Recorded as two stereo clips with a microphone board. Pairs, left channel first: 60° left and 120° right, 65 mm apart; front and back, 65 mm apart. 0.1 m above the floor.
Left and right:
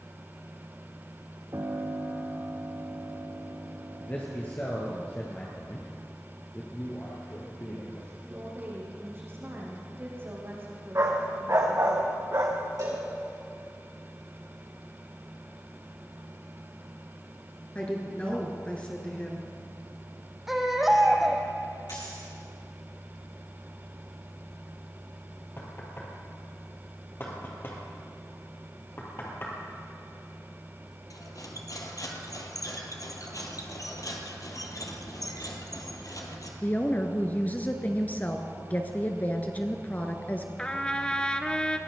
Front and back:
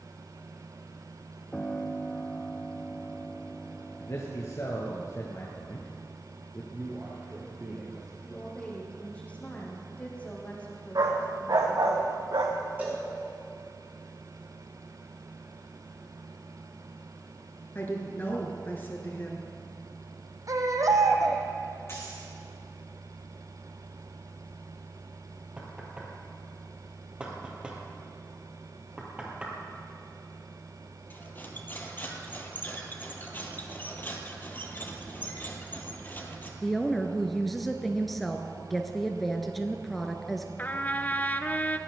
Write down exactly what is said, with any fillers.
This is so, said my aunt. If you are still feeling this. The old lady, when she smiled, did so once or twice. I didn't know, I said to him. The owner who uses a thing himself gets the advantage in the product as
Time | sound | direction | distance
1.5 | a piano | 75° right | 1.7 m
4.0 | a man speaking | 10° left | 1.8 m
6.7 | a man speaking | 115° left | 3 m
8.2 | a woman speaking | 65° right | 5 m
10.9 | a dog barking | 165° right | 2.5 m
12.8 | a cowbell | 115° right | 5.5 m
17.8 | a woman speaking | 5° left | 1.7 m
20.5 | a baby crying | 155° left | 1.5 m
21.9 | a dropped coin | 45° left | 4 m
25.6 | knocking | 110° left | 2.5 m
31.1 | cutlery clinking | 55° left | 1.7 m
36.6 | a woman speaking | 85° left | 1.2 m
40.6 | a trumpet | straight ahead | 0.6 m